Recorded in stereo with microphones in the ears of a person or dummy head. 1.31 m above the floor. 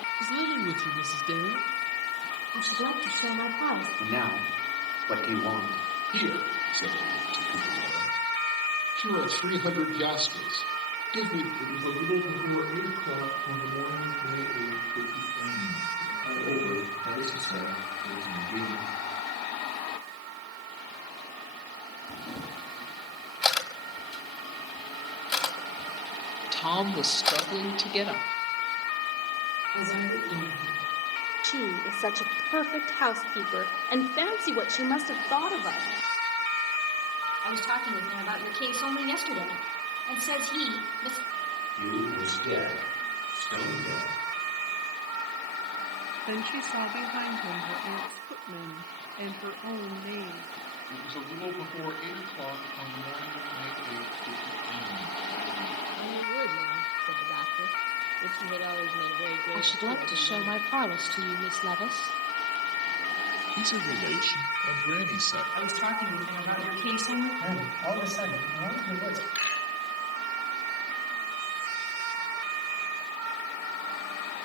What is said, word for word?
Is Lily with you, Missus Dale? I should like to show my prize. And now, what do you want? Here, said he to Cupola. Here are three hundred piastres. Give me it was a little before eight o'clock on the morning of May eighth, fifty-five. Moreover, Harris said, there was an agreement. Tom was struggling to get up. As I began, she is such a perfect housekeeper, and fancy what she must have thought of us. I was talking with him about your case only yesterday, and says he, Miss... You was dead, stone dead. Then she saw behind him her aunt's footman and her own maid. It was a little before eight o'clock on the morning of May eighth, fifty-five. You would, ma'am, said the doctor, which he had always made a very great... I should like to show my parlors to you, Miss Levis. He's a relation of Granny's son. I was talking with him about your case only. And all of a sudden, one of the words...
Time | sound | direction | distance
0.2 | a woman speaking | 65° right (ahead or behind) | 0.9 m
2.5 | a woman speaking | 70° right (ahead or behind) | 2 m
4.0 | a man speaking | 20° right (ahead or behind) | 3.5 m
6.1 | a man speaking | 30° right (ahead or behind) | 3.5 m
11.6 | a man speaking | 60° right (ahead or behind) | 3 m
16.2 | a man speaking | 45° right (ahead or behind) | 6.5 m
22.1 | a camera shutter | centre (ahead or behind) | 1.5 m
26.5 | a woman speaking | 5° right (ahead or behind) | 0.9 m
29.7 | a woman speaking | 85° right | 4 m
31.4 | a woman speaking | 15° left (ahead or behind) | 1.2 m
37.4 | a woman speaking | 25° right (ahead or behind) | 3 m
41.8 | a man speaking | 55° right (ahead or behind) | 8 m
46.3 | a woman speaking | 40° right (ahead or behind) | 0.6 m
50.9 | a man speaking | 10° left (ahead or behind) | 2.5 m
56.0 | a woman speaking | 55° right (ahead or behind) | 0.7 m
59.5 | a woman speaking | 20° right (ahead or behind) | 1.1 m
63.6 | a man speaking | 50° right (ahead or behind) | 1.3 m
65.5 | a woman speaking | 45° right (ahead or behind) | 8 m
67.4 | a man speaking | 5° right (ahead or behind) | 6.5 m
69.3 | a rattle | 10° right (ahead or behind) | 2.5 m